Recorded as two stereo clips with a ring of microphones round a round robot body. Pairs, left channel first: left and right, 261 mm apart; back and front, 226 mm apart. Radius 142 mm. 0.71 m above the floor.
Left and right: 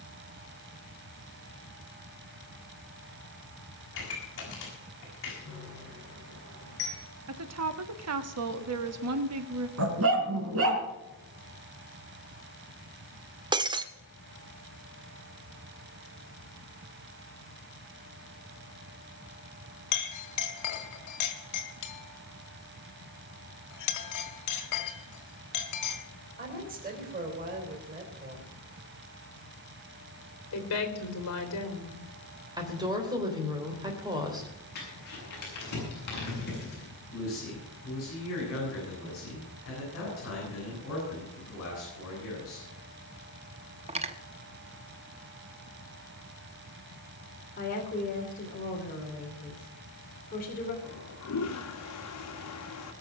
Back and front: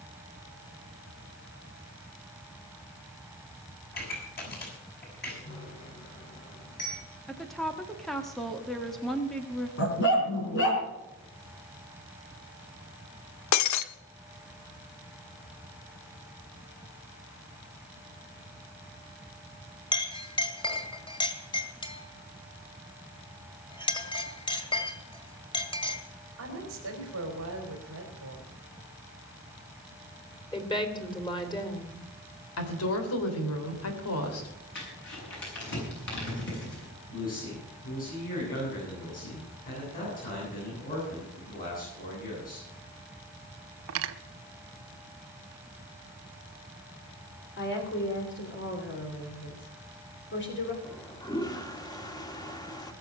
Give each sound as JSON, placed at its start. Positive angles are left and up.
{"t": 3.9, "sound": "a pop", "azimuth_deg": 135, "distance_m": 6.5}
{"t": 5.5, "sound": "a bicycle bell", "azimuth_deg": 125, "distance_m": 9.0}
{"t": 7.3, "sound": "a woman speaking", "azimuth_deg": -90, "distance_m": 1.4}
{"t": 9.8, "sound": "a dog barking", "azimuth_deg": -130, "distance_m": 3.5}
{"t": 13.5, "sound": "breaking glass", "azimuth_deg": -165, "distance_m": 0.5}
{"t": 19.9, "sound": "a clink", "azimuth_deg": 110, "distance_m": 2.0}
{"t": 26.4, "sound": "a woman speaking", "azimuth_deg": -35, "distance_m": 3.5}
{"t": 30.5, "sound": "a woman speaking", "azimuth_deg": 110, "distance_m": 3.0}
{"t": 32.6, "sound": "a woman speaking", "azimuth_deg": -165, "distance_m": 3.5}
{"t": 34.8, "sound": "crumpling", "azimuth_deg": 145, "distance_m": 8.5}
{"t": 37.1, "sound": "a man speaking", "azimuth_deg": 130, "distance_m": 8.5}
{"t": 43.9, "sound": "cutlery clinking", "azimuth_deg": -25, "distance_m": 0.7}
{"t": 47.6, "sound": "a woman speaking", "azimuth_deg": 145, "distance_m": 3.0}
{"t": 50.8, "sound": "a toilet flushing", "azimuth_deg": 105, "distance_m": 1.9}